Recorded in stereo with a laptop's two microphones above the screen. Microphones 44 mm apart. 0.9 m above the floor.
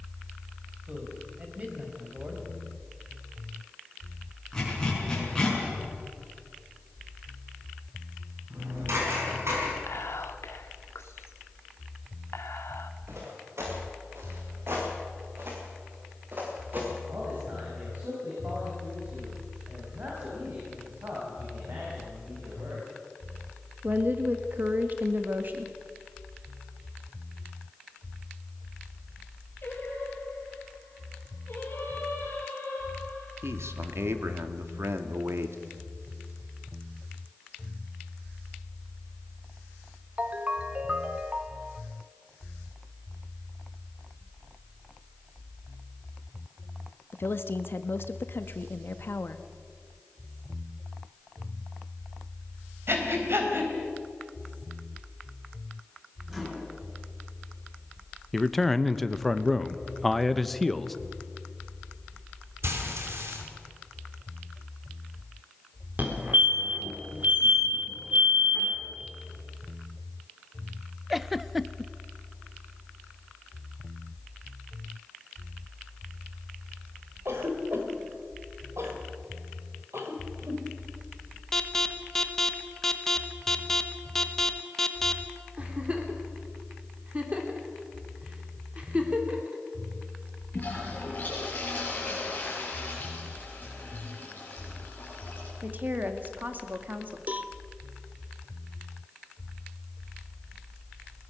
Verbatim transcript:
At midnight, my lord. All this time, I had swiftly fallen asleep too, and it was not so easy to keep the thoughts between the imagined and read their words. Blended with courage and devotion. Peace on Abraham the friend await. The Philistines had most of the country in their power. He returned into the front room, eye at his heels. The terror of this possible counsel.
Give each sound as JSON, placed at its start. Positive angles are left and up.
{"t": 0.9, "sound": "a man speaking", "side_deg": -35, "distance_m": 5.0}
{"t": 4.5, "sound": "a zipper", "side_deg": 15, "distance_m": 6.0}
{"t": 8.5, "sound": "dishes clattering", "side_deg": -70, "distance_m": 6.0}
{"t": 9.9, "sound": "whispering", "side_deg": 80, "distance_m": 1.7}
{"t": 13.1, "sound": "footsteps", "side_deg": -75, "distance_m": 6.0}
{"t": 17.1, "sound": "a man speaking", "side_deg": -50, "distance_m": 6.5}
{"t": 23.8, "sound": "a woman speaking", "side_deg": -45, "distance_m": 1.4}
{"t": 29.6, "sound": "singing", "side_deg": 60, "distance_m": 6.0}
{"t": 33.4, "sound": "a man speaking", "side_deg": -70, "distance_m": 1.6}
{"t": 40.2, "sound": "a ringtone", "side_deg": -30, "distance_m": 1.5}
{"t": 47.1, "sound": "a woman speaking", "side_deg": 55, "distance_m": 0.9}
{"t": 52.9, "sound": "breathing", "side_deg": -60, "distance_m": 3.5}
{"t": 56.3, "sound": "a microwave", "side_deg": -10, "distance_m": 8.5}
{"t": 58.3, "sound": "a man speaking", "side_deg": 5, "distance_m": 0.8}
{"t": 62.6, "sound": "frying", "side_deg": -70, "distance_m": 3.0}
{"t": 66.0, "sound": "a fire alarm", "side_deg": -40, "distance_m": 4.0}
{"t": 71.1, "sound": "a giggle", "side_deg": -5, "distance_m": 0.6}
{"t": 77.2, "sound": "a cough", "side_deg": -70, "distance_m": 4.0}
{"t": 81.5, "sound": "an alarm", "side_deg": 5, "distance_m": 1.2}
{"t": 85.6, "sound": "a giggle", "side_deg": -30, "distance_m": 3.5}
{"t": 90.5, "sound": "a toilet flushing", "side_deg": 40, "distance_m": 5.5}
{"t": 95.6, "sound": "a woman speaking", "side_deg": -45, "distance_m": 2.0}
{"t": 97.3, "sound": "a cowbell", "side_deg": -35, "distance_m": 1.0}